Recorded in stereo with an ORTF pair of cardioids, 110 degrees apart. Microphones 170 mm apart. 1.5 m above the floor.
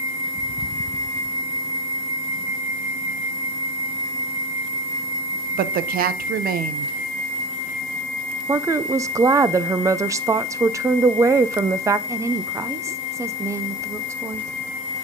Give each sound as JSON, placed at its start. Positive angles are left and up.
{"t": 5.6, "sound": "a woman speaking", "azimuth_deg": -60, "distance_m": 0.8}
{"t": 8.5, "sound": "a woman speaking", "azimuth_deg": -20, "distance_m": 0.5}
{"t": 12.1, "sound": "a woman speaking", "azimuth_deg": -15, "distance_m": 0.7}